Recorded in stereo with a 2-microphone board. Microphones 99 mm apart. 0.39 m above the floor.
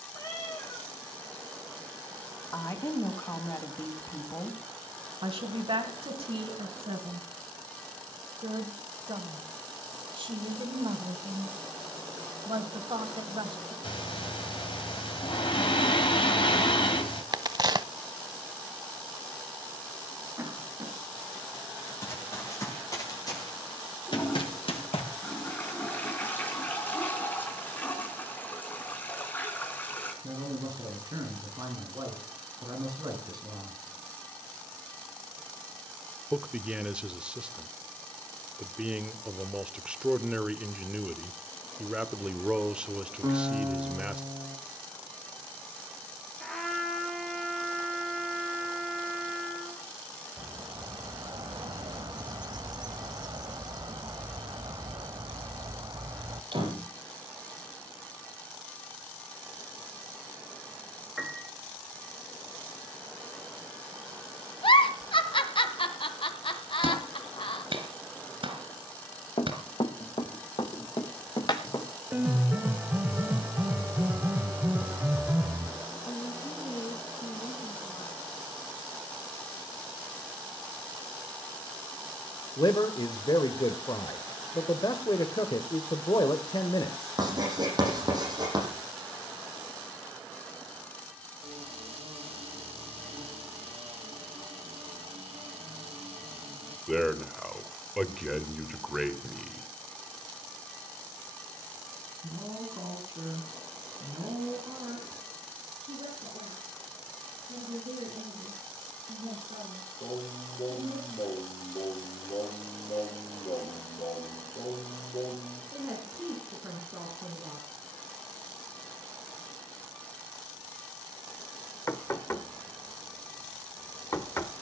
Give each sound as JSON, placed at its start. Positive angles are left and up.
{"t": 0.1, "sound": "a cat meowing", "side_deg": 35, "distance_m": 5.5}
{"t": 2.5, "sound": "a woman speaking", "side_deg": 35, "distance_m": 2.5}
{"t": 5.2, "sound": "a woman speaking", "side_deg": -70, "distance_m": 3.0}
{"t": 8.4, "sound": "a woman speaking", "side_deg": -60, "distance_m": 2.5}
{"t": 13.8, "sound": "breathing", "side_deg": 60, "distance_m": 2.5}
{"t": 17.3, "sound": "a crack", "side_deg": -45, "distance_m": 0.7}
{"t": 20.4, "sound": "a cough", "side_deg": -35, "distance_m": 3.5}
{"t": 22.0, "sound": "running footsteps", "side_deg": 25, "distance_m": 7.0}
{"t": 24.1, "sound": "a toilet flushing", "side_deg": 20, "distance_m": 3.0}
{"t": 30.2, "sound": "a man speaking", "side_deg": -40, "distance_m": 5.5}
{"t": 36.3, "sound": "a man speaking", "side_deg": -10, "distance_m": 0.8}
{"t": 43.2, "sound": "a guitar", "side_deg": -30, "distance_m": 10.0}
{"t": 46.4, "sound": "a trumpet", "side_deg": 0, "distance_m": 4.0}
{"t": 50.4, "sound": "a bird", "side_deg": -45, "distance_m": 0.6}
{"t": 56.5, "sound": "a door slam", "side_deg": -60, "distance_m": 7.5}
{"t": 61.2, "sound": "a piano", "side_deg": -5, "distance_m": 1.9}
{"t": 64.6, "sound": "a giggle", "side_deg": 60, "distance_m": 1.9}
{"t": 66.8, "sound": "a clap", "side_deg": -65, "distance_m": 3.5}
{"t": 69.4, "sound": "running footsteps", "side_deg": 65, "distance_m": 1.8}
{"t": 72.1, "sound": "a piano", "side_deg": -20, "distance_m": 1.7}
{"t": 76.0, "sound": "a woman speaking", "side_deg": 50, "distance_m": 3.5}
{"t": 82.6, "sound": "a man speaking", "side_deg": 45, "distance_m": 1.1}
{"t": 87.2, "sound": "writing", "side_deg": -45, "distance_m": 7.5}
{"t": 91.4, "sound": "a cupboard door", "side_deg": -90, "distance_m": 6.0}
{"t": 96.9, "sound": "a man speaking", "side_deg": 0, "distance_m": 1.6}
{"t": 102.2, "sound": "a woman speaking", "side_deg": -30, "distance_m": 4.5}
{"t": 105.8, "sound": "a woman speaking", "side_deg": -75, "distance_m": 7.0}
{"t": 110.0, "sound": "singing", "side_deg": 45, "distance_m": 5.0}
{"t": 115.7, "sound": "a woman speaking", "side_deg": -20, "distance_m": 4.5}
{"t": 121.9, "sound": "knocking", "side_deg": 25, "distance_m": 1.1}